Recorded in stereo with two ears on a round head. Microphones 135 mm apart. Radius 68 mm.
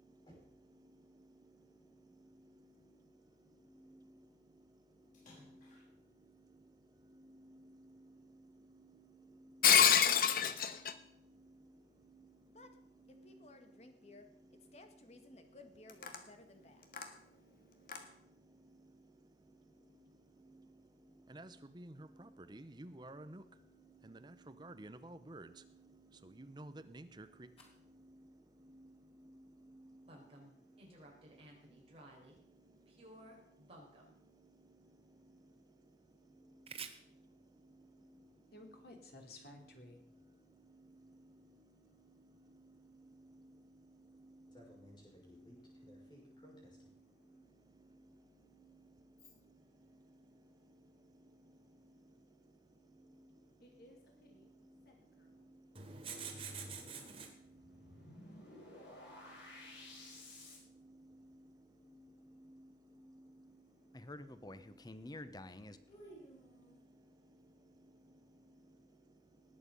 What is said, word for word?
If people are to drink beer, it stands to reason that good beer will be better than bad. And as for being her property, you are a Nook, and the natural guardian of all birds, so you know that nature cre- Bunkum, interrupted Anthony dryly. Pure bunkum. They were quite satisfactory. Several Mensheviki leaped to their feet, protesting. It is a pity, said the colonel. I heard of a boy who came near dying as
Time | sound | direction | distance
0.3 | knocking | 25° left (ahead or behind) | 6 m
5.1 | a splash | 55° left (ahead or behind) | 7.5 m
9.6 | breaking glass | 65° left (ahead or behind) | 1.0 m
12.6 | a woman speaking | 40° left (ahead or behind) | 1.7 m
15.9 | tapping | 60° left (ahead or behind) | 1.8 m
21.3 | a man speaking | 30° right (ahead or behind) | 0.8 m
27.6 | a rattle | 40° left (ahead or behind) | 3.5 m
30.1 | a woman speaking | 40° right (ahead or behind) | 5 m
36.7 | chopping | 40° right (ahead or behind) | 1.3 m
38.5 | a woman speaking | 75° left (ahead or behind) | 3 m
44.5 | a man speaking | 30° left (ahead or behind) | 5.5 m
49.2 | keys jangling | 85° left | 7.5 m
53.6 | a woman speaking | 70° left (ahead or behind) | 2.5 m
55.8 | writing | 35° right (ahead or behind) | 2 m
57.4 | a whoosh | 85° left | 5 m
63.9 | a man speaking | 25° left (ahead or behind) | 1.0 m
65.9 | a child speaking | 35° left (ahead or behind) | 4.5 m